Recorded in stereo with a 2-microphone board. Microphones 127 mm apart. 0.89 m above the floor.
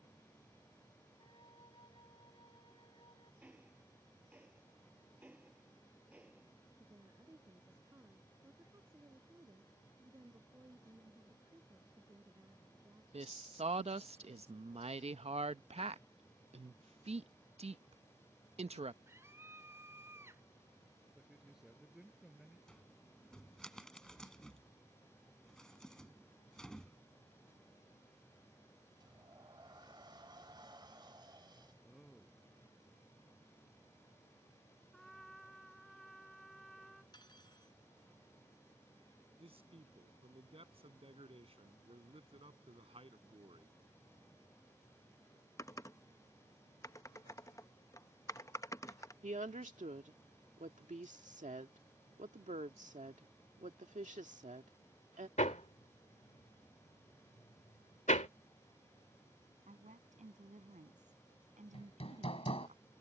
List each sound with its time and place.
1.2 s a flute: 45° left (ahead or behind)
3.4 s ticking: 10° right (ahead or behind)
6.8 s a woman speaking: 25° right (ahead or behind)
13.1 s a woman speaking: 55° right (ahead or behind)
19.1 s a scream: 20° right (ahead or behind)
21.1 s a man speaking: 5° right (ahead or behind)
22.7 s a cupboard door: 5° left (ahead or behind)
29.0 s a sliding door: 35° right (ahead or behind)
31.8 s a man speaking: 5° left (ahead or behind)
34.9 s a trumpet: 5° left (ahead or behind)
37.1 s cutlery clinking: 35° left (ahead or behind)
39.4 s a man speaking: 50° right (ahead or behind)
45.6 s typing on a keyboard: 25° left (ahead or behind)
49.2 s a woman speaking: 75° right (ahead or behind)
55.4 s hammering: 75° left (ahead or behind)
59.7 s a woman speaking: 75° right (ahead or behind)
61.7 s hammering: 50° left (ahead or behind)